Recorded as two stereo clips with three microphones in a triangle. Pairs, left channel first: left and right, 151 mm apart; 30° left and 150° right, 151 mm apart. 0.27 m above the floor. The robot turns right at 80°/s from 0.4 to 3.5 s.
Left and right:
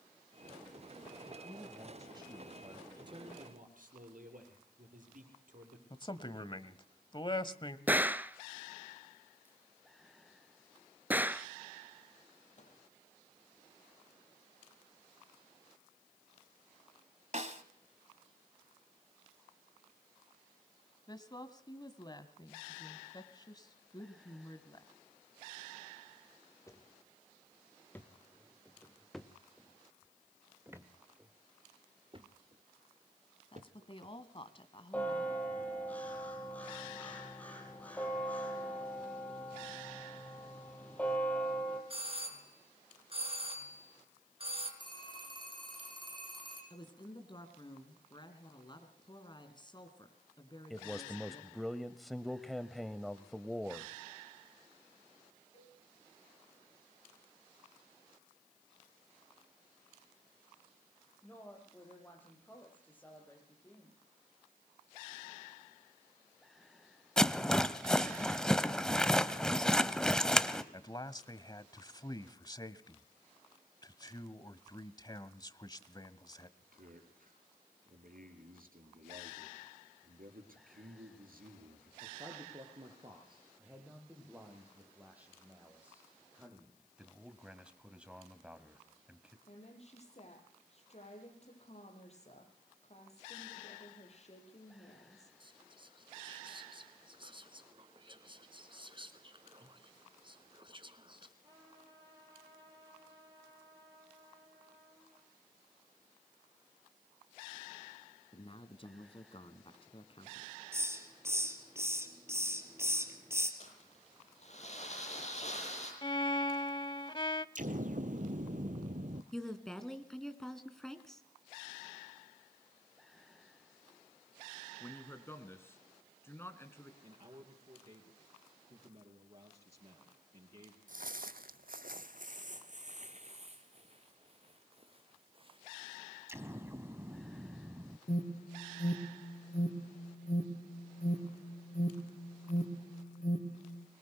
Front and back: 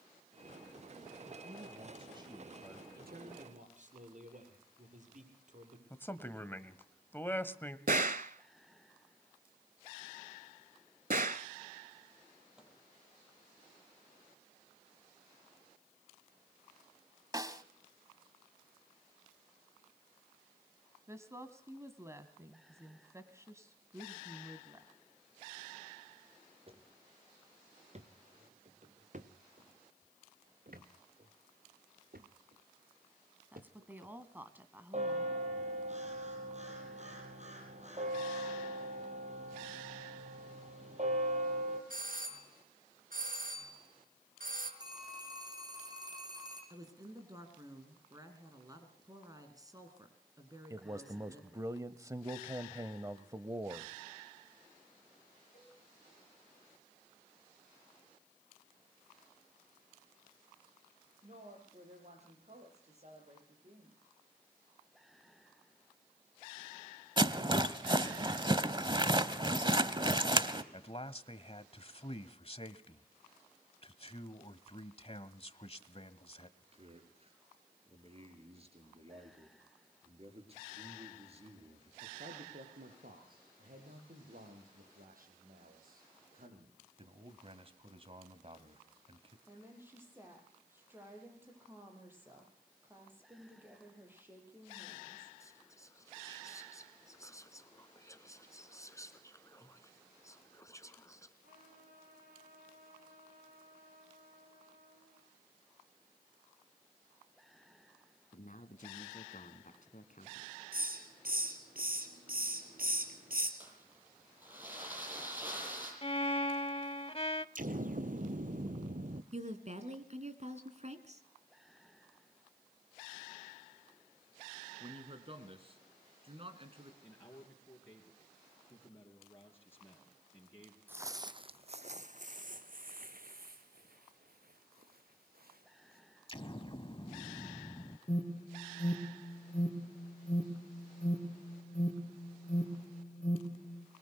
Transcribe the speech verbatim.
But something remained. The last thing... Veslovsky was laughing as an infectious, good-humored laugh. That's what they all thought at the home. I was in the dark room where I had a lot of chloride of sulfur. It was the most brilliant single campaign of the war. Nor were there wanting poets to celebrate the theme. At last they had to flee for safety to two or three towns which the Vandals had carried. Amazed and delighted, endeavored to kindle the zeal. I tried to collect my thoughts. I had not been blind to the flash of malice, cunning. Then old Grannis put his arm about her and kissed her. And then she sat, striving to calm herself, clasping together her shaking hands. And now the generals are gone back to their camp. You live badly on your thousand francs? When you have done this, do not enter the an hour before daybreak. Cucumetto aroused his men and gave...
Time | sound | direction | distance
1.3 | a man speaking | 165° left | 1.4 m
3.0 | a man speaking | 160° right | 7 m
5.9 | a man speaking | 90° left | 1.5 m
7.9 | a gunshot | 170° right | 0.6 m
12.6 | a microwave | 125° left | 6.5 m
17.3 | a snare drum | 90° right | 1.4 m
21.1 | a woman speaking | 145° left | 1.5 m
26.7 | footsteps | 160° left | 3.5 m
33.5 | a woman speaking | 135° left | 2 m
34.9 | a bell | 170° left | 5 m
41.9 | a doorbell | 135° right | 5 m
44.8 | a phone ringing | 145° left | 8.5 m
46.7 | a woman speaking | 145° left | 3 m
50.7 | a man speaking | straight behind | 1.0 m
55.5 | a cowbell | 45° left | 4 m
61.2 | a woman speaking | 170° left | 9.5 m
67.2 | a rattle | 175° left | 1.0 m
70.7 | a man speaking | 45° left | 1.3 m
76.6 | a man speaking | 105° right | 6 m
82.0 | a man speaking | 150° right | 4.5 m
83.6 | a man speaking | 170° right | 7.5 m
87.0 | a man speaking | 170° right | 2.0 m
89.5 | a woman speaking | 135° left | 8.5 m
95.4 | whispering | 40° right | 3 m
101.4 | a trumpet | 150° right | 7.5 m
108.3 | a man speaking | 45° left | 2.5 m
110.7 | a hiss | 165° right | 4 m
113.6 | crumpling | 130° left | 9 m
116.0 | a violin | 50° left | 0.7 m
117.5 | an explosion | 120° right | 1.5 m
119.3 | a woman speaking | 175° left | 2.5 m
124.8 | a man speaking | 165° left | 2.5 m
127.0 | a man speaking | 45° right | 5 m
130.9 | footsteps | 75° right | 0.7 m
136.3 | an explosion | 20° right | 0.7 m
138.1 | an alarm | 70° left | 3.5 m